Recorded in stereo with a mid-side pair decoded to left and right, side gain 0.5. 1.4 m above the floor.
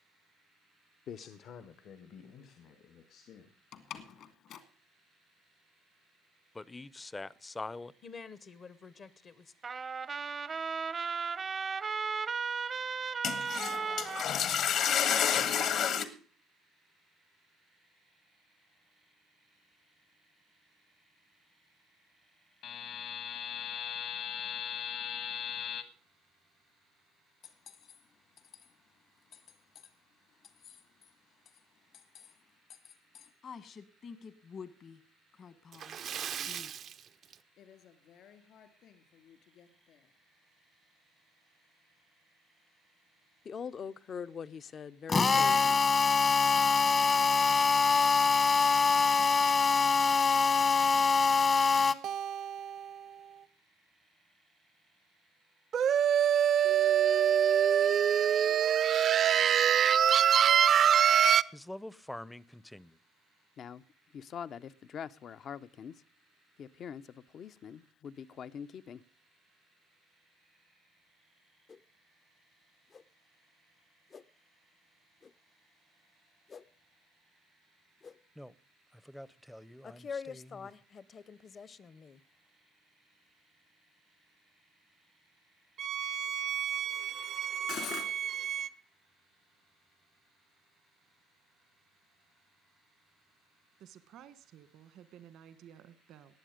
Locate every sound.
1.1 s a man speaking: 65° left, 0.6 m; by 3.6 s 70° left, 2.5 m
3.7 s a door slam: 70° left, 1.7 m
6.5 s a man speaking: 25° left, 0.5 m
8.0 s a woman speaking: 50° left, 0.8 m
9.6 s a trumpet: 30° right, 0.6 m
13.2 s a toilet flushing: 70° left, 1.4 m
22.6 s a buzzer: 70° left, 1.5 m
27.4 s cutlery clinking: 65° left, 1.5 m
33.4 s a woman speaking: 50° left, 1.1 m
35.7 s a splash: 50° right, 0.5 m
37.6 s a woman speaking: 70° left, 2.5 m
43.5 s a woman speaking: 50° left, 0.5 m
45.1 s a drill: 40° left, 0.9 m
52.0 s a guitar: 60° right, 0.8 m
55.7 s a scream: 50° right, 0.6 m
61.5 s a man speaking: 15° left, 0.6 m
63.6 s a man speaking: 55° left, 0.5 m
71.7 s a whoosh: 45° left, 0.5 m
78.3 s a man speaking: 10° left, 0.6 m
79.8 s a woman speaking: 45° left, 0.8 m
85.8 s a violin: 60° right, 0.7 m
87.7 s cutlery clinking: 70° left, 2.0 m
93.8 s a woman speaking: 65° right, 1.3 m